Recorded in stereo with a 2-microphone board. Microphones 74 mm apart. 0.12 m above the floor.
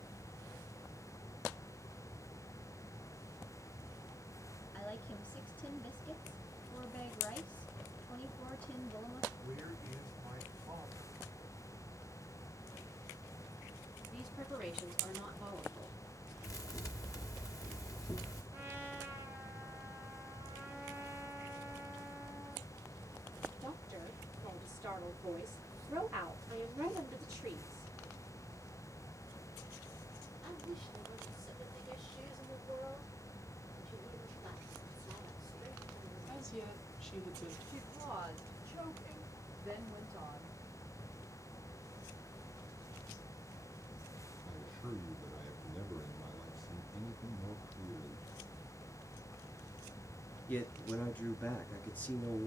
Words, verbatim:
I like him six tin biscuits, four bag rice, twenty-four tin Bullimuk. Where is my father? These preparations are not volatile. Doctor, called a startled voice, throw out. I am right under the trees. I wish there wasn't such a big issues in the world. But you wouldn't trust Sonic Street. As yet, she had been. She paused, choking, then went on. I assure you that I have never in my life seen anything more clearly. Yet, when I drew back, I could see no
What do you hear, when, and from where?
4.7 s a woman speaking: 20° left (ahead or behind), 1.2 m
9.4 s a man speaking: 30° right (ahead or behind), 4 m
14.1 s a woman speaking: 10° right (ahead or behind), 3 m
16.4 s a thud: 50° left (ahead or behind), 1.3 m
18.5 s a trumpet: 30° right (ahead or behind), 3 m
23.6 s a woman speaking: 40° right (ahead or behind), 7 m
30.4 s a woman speaking: 10° right (ahead or behind), 4 m
36.3 s a woman speaking: 5° left (ahead or behind), 3 m
37.7 s a woman speaking: 35° right (ahead or behind), 5.5 m
44.5 s a man speaking: 5° right (ahead or behind), 4.5 m
50.5 s a man speaking: 20° left (ahead or behind), 1.4 m